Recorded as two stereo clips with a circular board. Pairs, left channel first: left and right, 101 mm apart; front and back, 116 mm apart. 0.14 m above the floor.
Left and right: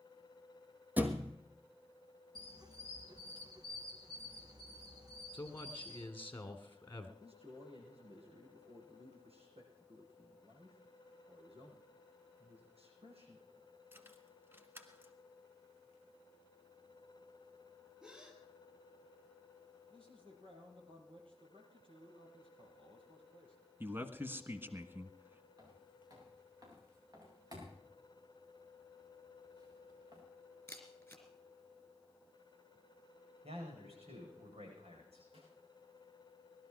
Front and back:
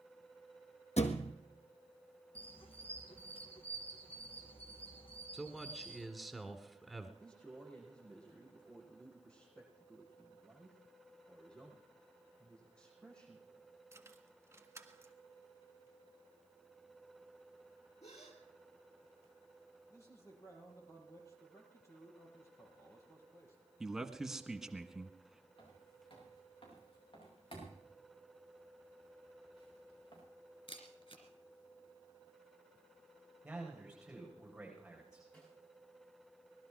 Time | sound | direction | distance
1.0 | a thud | 15° right | 1.4 m
2.4 | a squeak | 40° right | 1.3 m
5.3 | a man speaking | 85° left | 1.2 m
7.2 | a man speaking | 80° right | 6 m
13.9 | keys jangling | 135° right | 1.2 m
18.0 | a gasp | 10° right | 3 m
19.9 | a man speaking | 65° right | 4.5 m
23.8 | a man speaking | 100° right | 1.2 m
25.6 | footsteps | 35° right | 9.5 m
30.7 | a camera shutter | 25° left | 2.5 m
33.4 | a man speaking | 95° right | 8.5 m
35.3 | a snare drum | 75° right | 7.5 m